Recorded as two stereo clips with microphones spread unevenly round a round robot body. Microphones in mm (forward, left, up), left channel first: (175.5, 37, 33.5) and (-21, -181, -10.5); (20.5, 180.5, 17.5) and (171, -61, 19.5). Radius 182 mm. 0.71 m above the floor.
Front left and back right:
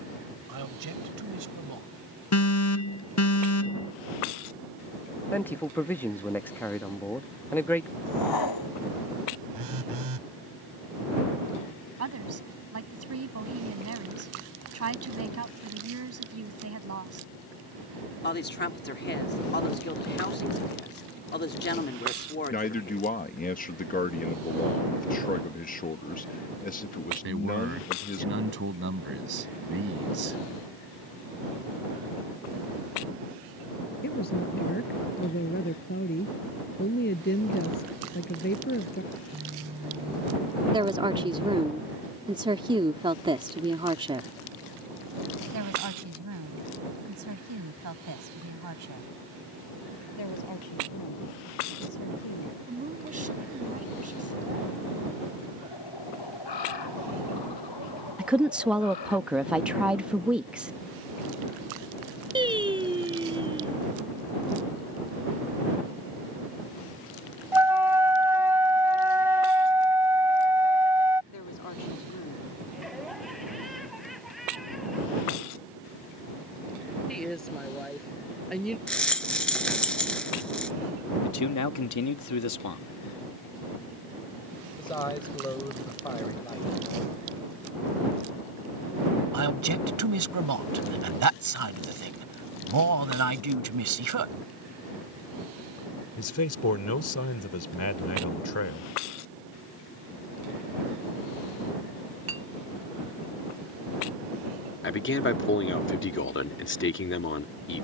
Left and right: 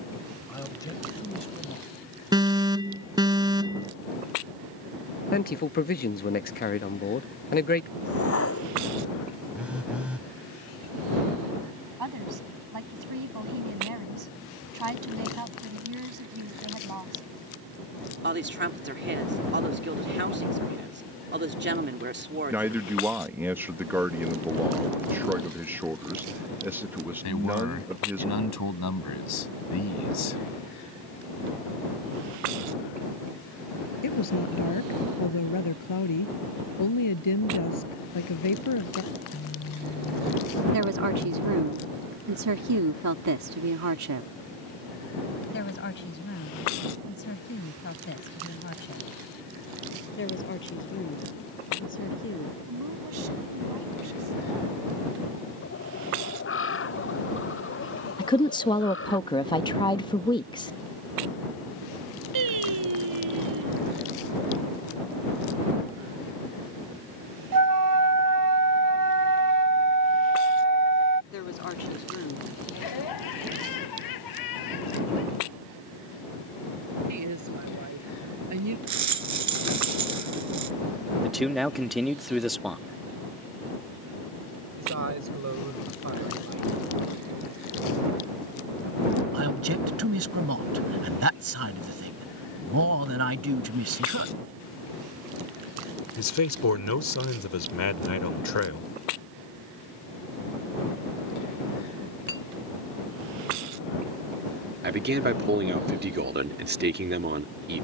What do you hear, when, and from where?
0.5 s a man speaking: 155° right; by 1.9 s 170° right
2.3 s an alarm: 20° left
5.3 s a man speaking: 140° left
8.1 s a whoosh: 85° left
9.5 s a phone buzzing: 145° right
12.0 s a woman speaking: 95° right
18.2 s a woman speaking: 10° right
22.5 s a man speaking: 15° left
27.2 s a man speaking: 170° left
34.0 s a woman speaking: 115° left
39.1 s a phone buzzing: 170° left
40.7 s a woman speaking: 65° right
45.5 s a woman speaking: 175° right
50.2 s a woman speaking: 75° left
52.7 s a woman speaking: 70° right
55.6 s a bird: 80° left
58.2 s a woman speaking: 170° left
62.4 s singing: 55° right
67.5 s a flute: 50° right
71.3 s a woman speaking: 90° left
72.7 s laughter: 140° left
77.1 s a woman speaking: 40° right
78.9 s a rattle: 35° right
81.2 s a man speaking: 30° left
84.8 s a man speaking: 30° right
89.3 s a man speaking: 110° right
96.2 s a man speaking: 100° left
102.3 s a clink: straight behind
104.8 s a man speaking: 5° right